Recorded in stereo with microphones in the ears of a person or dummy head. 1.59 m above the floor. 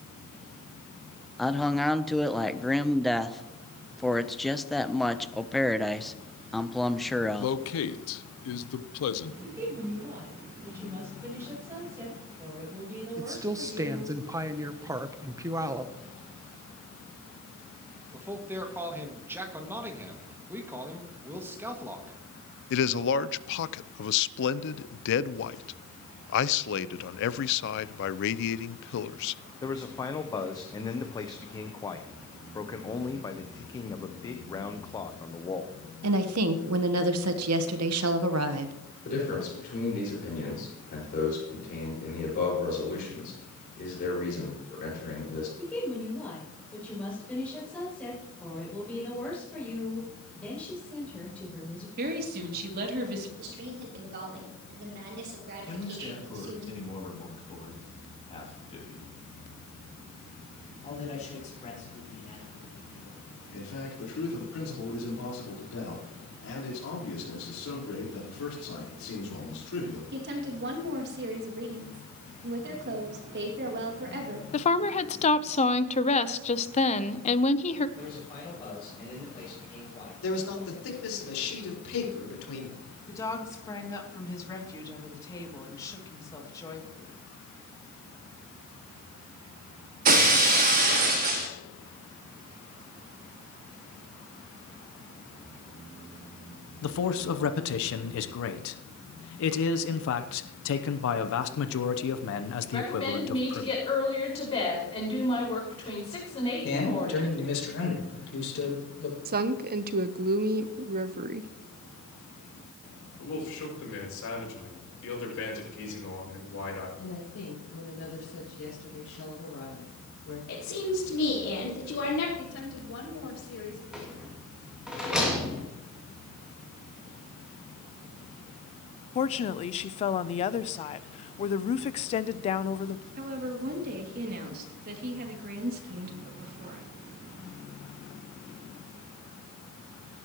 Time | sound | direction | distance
1.4 | a man speaking | centre (ahead or behind) | 0.7 m
7.4 | a man speaking | 75° left (ahead or behind) | 0.9 m
9.4 | a woman speaking | 15° right (ahead or behind) | 8 m
13.2 | a woman speaking | 10° right (ahead or behind) | 0.8 m
18.1 | a man speaking | 15° right (ahead or behind) | 2 m
22.7 | a man speaking | 65° left (ahead or behind) | 0.6 m
29.6 | a man speaking | 20° left (ahead or behind) | 0.8 m
36.0 | a woman speaking | 80° right | 1.2 m
39.0 | a man speaking | 45° left (ahead or behind) | 5.5 m
45.6 | a woman speaking | 5° left (ahead or behind) | 7 m
52.0 | a woman speaking | 55° right (ahead or behind) | 3 m
53.4 | a woman speaking | 60° right (ahead or behind) | 3.5 m
55.7 | a man speaking | 35° left (ahead or behind) | 2.5 m
60.8 | a man speaking | 40° left (ahead or behind) | 4.5 m
63.5 | a man speaking | 80° left | 4.5 m
70.1 | a woman speaking | 55° right (ahead or behind) | 2.5 m
74.5 | a woman speaking | 30° left (ahead or behind) | 0.8 m
78.0 | a man speaking | 25° left (ahead or behind) | 6 m
80.2 | a man speaking | 70° left (ahead or behind) | 5 m
83.1 | a woman speaking | 15° left (ahead or behind) | 2.5 m
90.0 | breaking glass | 40° right (ahead or behind) | 1.6 m
96.8 | a man speaking | 70° left (ahead or behind) | 0.9 m
102.7 | a woman speaking | 30° left (ahead or behind) | 5.5 m
106.6 | a man speaking | 75° left (ahead or behind) | 6.5 m
109.2 | a woman speaking | 45° right (ahead or behind) | 0.8 m
113.2 | a man speaking | 80° left | 6.5 m
117.0 | a woman speaking | 80° left | 6 m
120.5 | a woman speaking | 60° left (ahead or behind) | 4.5 m
122.4 | a woman speaking | 75° left (ahead or behind) | 6.5 m
123.9 | a rattle | centre (ahead or behind) | 2.5 m
129.2 | a woman speaking | 35° left (ahead or behind) | 0.5 m
133.2 | a woman speaking | 55° right (ahead or behind) | 2.5 m